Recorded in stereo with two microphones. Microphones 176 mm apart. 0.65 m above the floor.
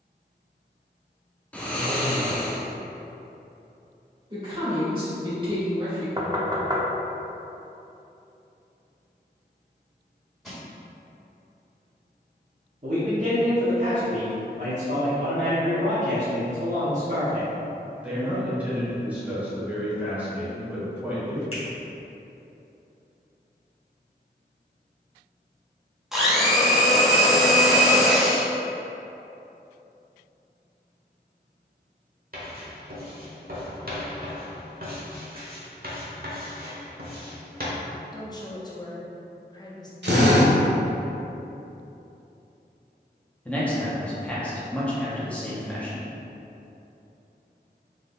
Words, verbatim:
The kind in taking refuge. We've been getting them for the past week by installing automatic rebroadcast units along the scar path. They are not intended to discuss the very fascinating but quite difficult. Don't show it to her. Privacy. The next step was passed much after the same fashion.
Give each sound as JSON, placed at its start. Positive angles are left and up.
{"t": 1.5, "sound": "snoring", "side_deg": 10, "distance_m": 0.8}
{"t": 4.3, "sound": "a man speaking", "side_deg": -25, "distance_m": 1.9}
{"t": 6.2, "sound": "knocking", "side_deg": -25, "distance_m": 0.6}
{"t": 10.4, "sound": "crushing", "side_deg": 0, "distance_m": 1.7}
{"t": 12.8, "sound": "a man speaking", "side_deg": -45, "distance_m": 1.1}
{"t": 18.0, "sound": "a man speaking", "side_deg": -10, "distance_m": 1.9}
{"t": 21.5, "sound": "a finger snap", "side_deg": 35, "distance_m": 2.0}
{"t": 26.1, "sound": "a blender", "side_deg": 0, "distance_m": 1.1}
{"t": 32.3, "sound": "writing", "side_deg": -55, "distance_m": 1.0}
{"t": 38.1, "sound": "a woman speaking", "side_deg": 25, "distance_m": 0.7}
{"t": 40.0, "sound": "a drill", "side_deg": -80, "distance_m": 1.0}
{"t": 43.5, "sound": "a man speaking", "side_deg": 5, "distance_m": 1.0}